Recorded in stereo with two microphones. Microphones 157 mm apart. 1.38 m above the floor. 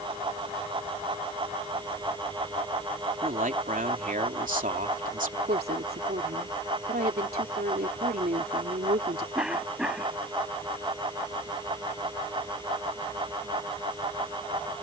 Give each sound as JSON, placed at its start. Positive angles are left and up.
{"t": 3.2, "sound": "a man speaking", "side_deg": -60}
{"t": 5.5, "sound": "a woman speaking", "side_deg": -80}
{"t": 9.3, "sound": "a cough", "side_deg": -5}